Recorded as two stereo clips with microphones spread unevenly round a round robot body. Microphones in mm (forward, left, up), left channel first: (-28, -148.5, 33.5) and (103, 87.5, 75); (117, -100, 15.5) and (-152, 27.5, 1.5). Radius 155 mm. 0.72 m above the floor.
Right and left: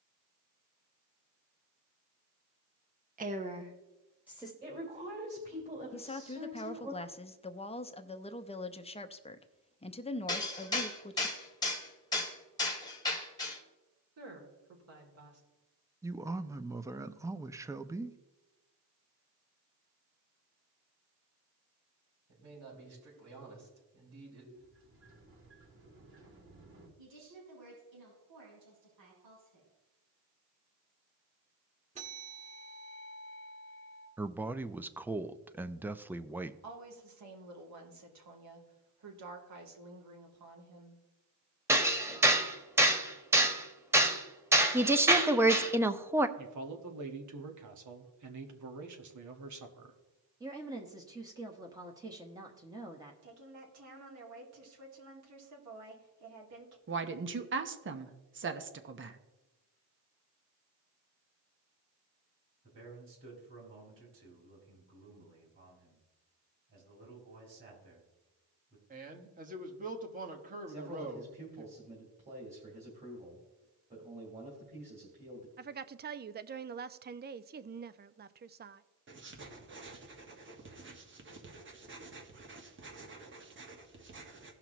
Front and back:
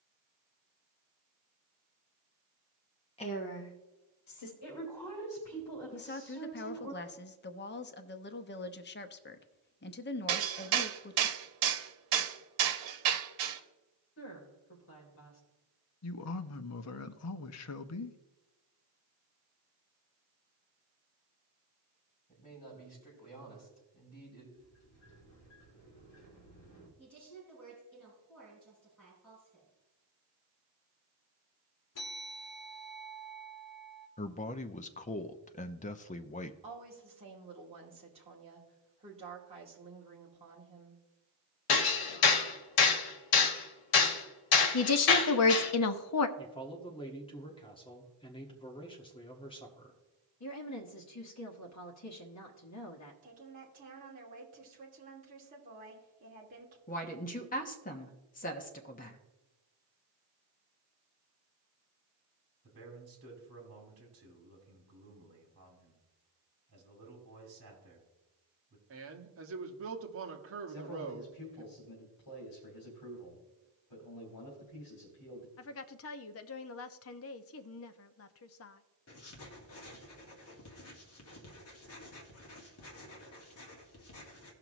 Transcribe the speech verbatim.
Error. Sys- He saw through the powerful glasses the walls of the little village of Sharpsburg, and to the north a roof which. You are my mother and always shall be. Her body was cold and deathly white. The addition of the words in a horn. Your Eminence is too skillful a politician not to know that. Taking that town on their way to Switzerland through Savoy, it had been. Why didn't you ask them? Said a stickleback. And as it was built upon a curve in the Several of his road, pupils submitted plays for his approval, but only one of the pieces appealed. I forgot to tell you that during the last ten days he had never left her side.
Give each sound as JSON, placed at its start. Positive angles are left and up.
{"t": 3.2, "sound": "a woman speaking", "azimuth_deg": 25, "distance_m": 0.9}
{"t": 4.6, "sound": "a woman speaking", "azimuth_deg": 5, "distance_m": 3.5}
{"t": 5.9, "sound": "a woman speaking", "azimuth_deg": -70, "distance_m": 0.8}
{"t": 10.3, "sound": "hammering", "azimuth_deg": 165, "distance_m": 1.0}
{"t": 14.2, "sound": "a woman speaking", "azimuth_deg": 25, "distance_m": 2.5}
{"t": 16.0, "sound": "a man speaking", "azimuth_deg": -25, "distance_m": 0.7}
{"t": 22.3, "sound": "a man speaking", "azimuth_deg": 45, "distance_m": 5.0}
{"t": 24.5, "sound": "a sliding door", "azimuth_deg": 20, "distance_m": 4.5}
{"t": 27.0, "sound": "a woman speaking", "azimuth_deg": 60, "distance_m": 5.5}
{"t": 31.9, "sound": "a bell", "azimuth_deg": -5, "distance_m": 1.9}
{"t": 34.2, "sound": "a man speaking", "azimuth_deg": -35, "distance_m": 0.5}
{"t": 36.6, "sound": "a woman speaking", "azimuth_deg": 85, "distance_m": 2.5}
{"t": 41.7, "sound": "hammering", "azimuth_deg": -15, "distance_m": 1.0}
{"t": 44.7, "sound": "a woman speaking", "azimuth_deg": -25, "distance_m": 0.7}
{"t": 46.4, "sound": "a man speaking", "azimuth_deg": 50, "distance_m": 1.5}
{"t": 50.4, "sound": "a woman speaking", "azimuth_deg": -20, "distance_m": 1.2}
{"t": 53.2, "sound": "a woman speaking", "azimuth_deg": 95, "distance_m": 2.0}
{"t": 56.9, "sound": "a woman speaking", "azimuth_deg": 30, "distance_m": 1.0}
{"t": 62.6, "sound": "a man speaking", "azimuth_deg": 110, "distance_m": 4.0}
{"t": 68.9, "sound": "a man speaking", "azimuth_deg": 125, "distance_m": 1.3}
{"t": 70.7, "sound": "a man speaking", "azimuth_deg": -5, "distance_m": 2.5}
{"t": 75.6, "sound": "a woman speaking", "azimuth_deg": 5, "distance_m": 0.6}
{"t": 79.1, "sound": "writing", "azimuth_deg": 15, "distance_m": 1.6}